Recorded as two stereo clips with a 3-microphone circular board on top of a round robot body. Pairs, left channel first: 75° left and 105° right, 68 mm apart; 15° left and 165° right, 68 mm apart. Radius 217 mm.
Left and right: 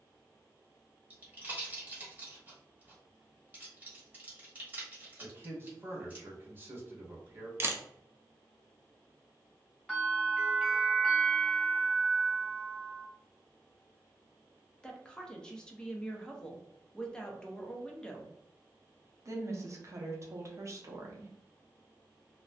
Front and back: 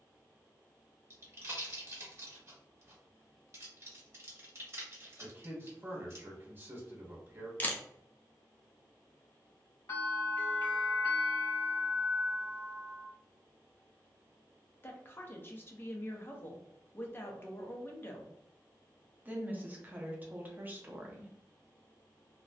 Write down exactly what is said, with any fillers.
The kids' furniture consisted of a pair of That cottage used to be a mere hovel, without door or window. Then Missus Cutter told her story.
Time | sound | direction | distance
1.1 | a pop | 155° right | 1.3 m
5.2 | a man speaking | 135° right | 1.2 m
7.6 | a camera shutter | 50° right | 0.5 m
9.9 | a bell | 10° right | 1.5 m
14.8 | a woman speaking | 5° left | 0.8 m
19.2 | a woman speaking | 115° right | 0.9 m